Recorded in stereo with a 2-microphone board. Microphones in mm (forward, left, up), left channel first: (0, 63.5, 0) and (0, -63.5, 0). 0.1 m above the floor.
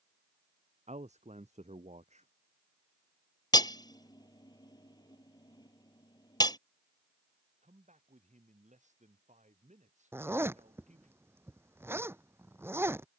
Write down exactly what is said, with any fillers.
Alice glanced at her watch. Come back with him in less than five minutes. I'll give you...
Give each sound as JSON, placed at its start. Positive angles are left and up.
{"t": 0.9, "sound": "a man speaking", "side_deg": -70}
{"t": 3.5, "sound": "hammering", "side_deg": 35}
{"t": 7.6, "sound": "a man speaking", "side_deg": -75}
{"t": 10.1, "sound": "a zipper", "side_deg": -20}